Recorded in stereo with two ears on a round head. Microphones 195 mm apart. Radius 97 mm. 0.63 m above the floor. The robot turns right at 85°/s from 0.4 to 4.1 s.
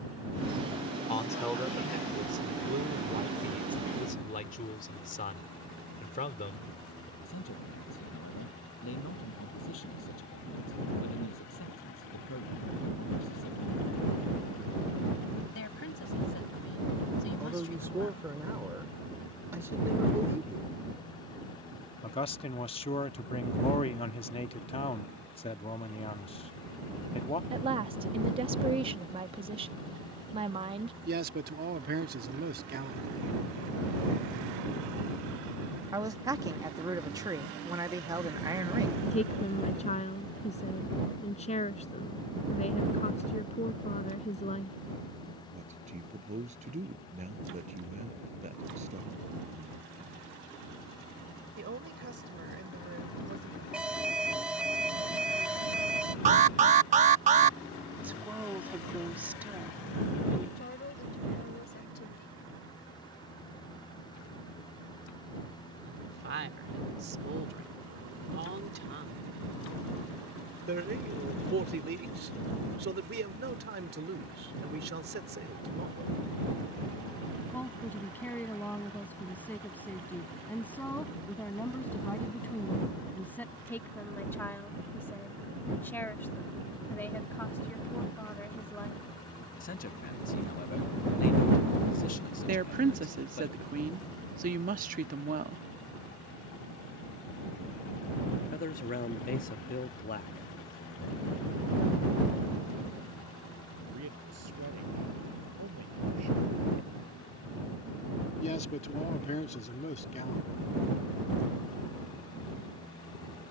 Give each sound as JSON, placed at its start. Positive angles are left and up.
{"t": 1.1, "sound": "a man speaking", "azimuth_deg": 145}
{"t": 7.2, "sound": "a man speaking", "side_deg": 70}
{"t": 15.6, "sound": "a woman speaking", "side_deg": 65}
{"t": 17.4, "sound": "a man speaking", "side_deg": -15}
{"t": 22.0, "sound": "a man speaking", "side_deg": 25}
{"t": 27.5, "sound": "a woman speaking", "side_deg": -25}
{"t": 31.1, "sound": "a man speaking", "side_deg": -45}
{"t": 35.9, "sound": "a man speaking", "side_deg": -15}
{"t": 39.1, "sound": "a woman speaking", "side_deg": 30}
{"t": 45.5, "sound": "a man speaking", "side_deg": -35}
{"t": 51.6, "sound": "a woman speaking", "side_deg": -50}
{"t": 53.7, "sound": "an alarm", "side_deg": -5}
{"t": 56.2, "sound": "an alarm", "side_deg": -35}
{"t": 58.0, "sound": "a woman speaking", "side_deg": -10}
{"t": 60.6, "sound": "a woman speaking", "side_deg": 50}
{"t": 65.9, "sound": "a woman speaking", "side_deg": -50}
{"t": 70.7, "sound": "a man speaking", "side_deg": -50}
{"t": 77.5, "sound": "a woman speaking", "side_deg": 10}
{"t": 83.7, "sound": "a woman speaking", "side_deg": 10}
{"t": 89.5, "sound": "a man speaking", "side_deg": 40}
{"t": 92.5, "sound": "a woman speaking", "side_deg": -40}
{"t": 98.5, "sound": "a man speaking", "side_deg": 40}
{"t": 103.9, "sound": "a man speaking", "side_deg": -80}
{"t": 108.4, "sound": "a man speaking", "side_deg": 30}